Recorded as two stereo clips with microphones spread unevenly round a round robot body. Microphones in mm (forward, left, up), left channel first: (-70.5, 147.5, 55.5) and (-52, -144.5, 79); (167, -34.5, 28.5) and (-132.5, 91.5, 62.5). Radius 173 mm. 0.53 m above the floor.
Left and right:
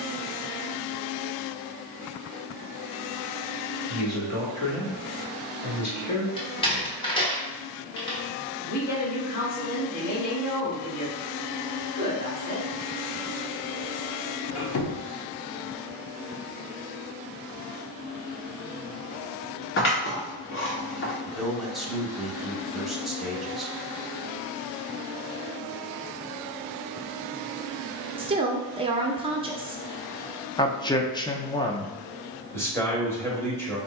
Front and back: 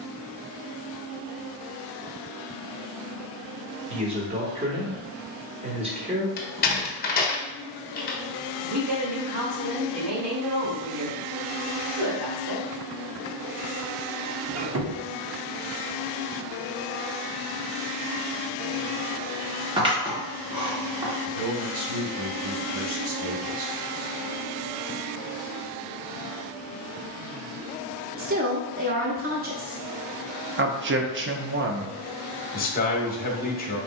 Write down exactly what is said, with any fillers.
He's a doctor now, and is care. We get a new councilman remaining known here. Good, I said. Go next week when you finish the stables. Still, they are unconscious. Objection one. The sky was heavily charged.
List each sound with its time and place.
3.9 s a man speaking: 85° left, 1.6 m
6.4 s a door slam: 30° left, 1.0 m
8.6 s a woman speaking: 115° left, 2 m
14.5 s a squeak: 115° left, 1.0 m
19.8 s scissors: 80° left, 1.6 m
21.3 s a man speaking: straight behind, 1.1 m
28.2 s a woman speaking: 155° right, 0.7 m
30.6 s a man speaking: 140° left, 0.7 m
32.5 s a man speaking: 20° left, 1.2 m